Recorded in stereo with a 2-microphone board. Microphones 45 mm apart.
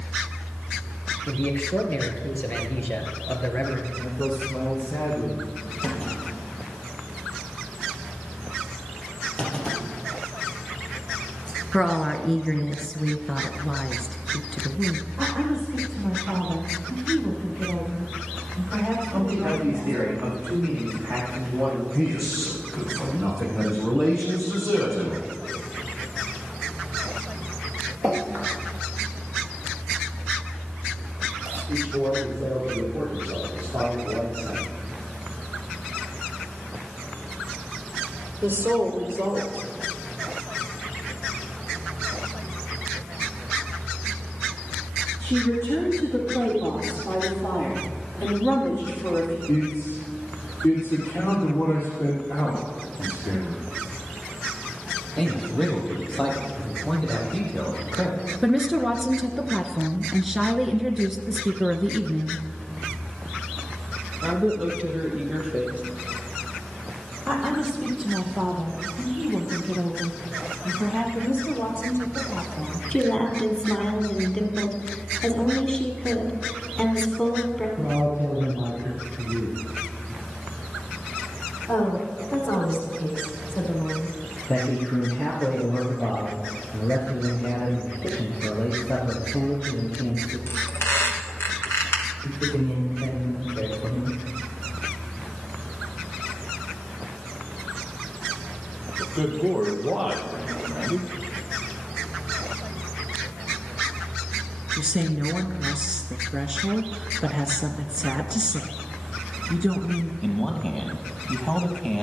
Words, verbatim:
with the extraordinary case of amnesia of the Reverend Campbell smiled sadly. For all our eagerness, we thought it wise to keep to the room. I, I will speak to my father, and he will think it over. And perhaps I'll be happy theory of two meetings packed in one. He is so good for nothing that his relations desert him. Each board is there to the importance of the style of life. The soul exalts. She returned to the play box by the fire and rummaged for a few. It's, it's an account of what I spent out instead. Amy wriggled with excitement and pointed out details of credit. But Mister Watson took the platform and shyly introduced the speaker of the evening. Albert looked at her eager face. I, I must speak to my father, and he will think it over. And perhaps when Mister Watson took the platform. She laughed and smiled and dimpled as only she could, and was full of breath. I'll tell him my truth to you. Oh, that's always the case, said the lawyer. Becky grew halfway to her bottle, and the rest of them gathered in the kitchen for a late supper of sandwiches and canned soup. He took him in ten minutes there for him. Good Lord, why? You say no one crosses the threshold, but has something sad to say. You don't mean... In one hand, he held a can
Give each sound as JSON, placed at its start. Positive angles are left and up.
{"t": 1.3, "sound": "a man speaking", "side_deg": 45, "distance_m": 2.5}
{"t": 4.0, "sound": "a man speaking", "side_deg": 35, "distance_m": 5.5}
{"t": 5.8, "sound": "a clunk", "side_deg": 20, "distance_m": 3.5}
{"t": 11.7, "sound": "a woman speaking", "side_deg": 10, "distance_m": 1.2}
{"t": 15.2, "sound": "a woman speaking", "side_deg": -5, "distance_m": 6.5}
{"t": 19.1, "sound": "a man speaking", "side_deg": -35, "distance_m": 7.0}
{"t": 21.9, "sound": "a man speaking", "side_deg": -5, "distance_m": 6.5}
{"t": 28.0, "sound": "dripping", "side_deg": -35, "distance_m": 3.5}
{"t": 31.7, "sound": "a man speaking", "side_deg": -40, "distance_m": 6.5}
{"t": 38.4, "sound": "a woman speaking", "side_deg": -45, "distance_m": 2.5}
{"t": 45.2, "sound": "a woman speaking", "side_deg": 30, "distance_m": 5.5}
{"t": 49.5, "sound": "a man speaking", "side_deg": 55, "distance_m": 4.0}
{"t": 55.2, "sound": "a man speaking", "side_deg": 15, "distance_m": 4.5}
{"t": 58.4, "sound": "a woman speaking", "side_deg": -10, "distance_m": 1.1}
{"t": 64.2, "sound": "a woman speaking", "side_deg": -20, "distance_m": 2.0}
{"t": 67.3, "sound": "a woman speaking", "side_deg": -20, "distance_m": 3.0}
{"t": 71.2, "sound": "a woman speaking", "side_deg": 55, "distance_m": 3.0}
{"t": 72.9, "sound": "a woman speaking", "side_deg": 25, "distance_m": 3.0}
{"t": 77.8, "sound": "a man speaking", "side_deg": -60, "distance_m": 3.5}
{"t": 81.7, "sound": "a woman speaking", "side_deg": 35, "distance_m": 5.0}
{"t": 84.5, "sound": "a man speaking", "side_deg": 30, "distance_m": 3.5}
{"t": 90.5, "sound": "a squeak", "side_deg": 65, "distance_m": 3.0}
{"t": 92.2, "sound": "a man speaking", "side_deg": 15, "distance_m": 5.0}
{"t": 99.0, "sound": "a man speaking", "side_deg": -25, "distance_m": 2.5}
{"t": 104.8, "sound": "a woman speaking", "side_deg": -20, "distance_m": 1.1}
{"t": 110.2, "sound": "a man speaking", "side_deg": 20, "distance_m": 2.0}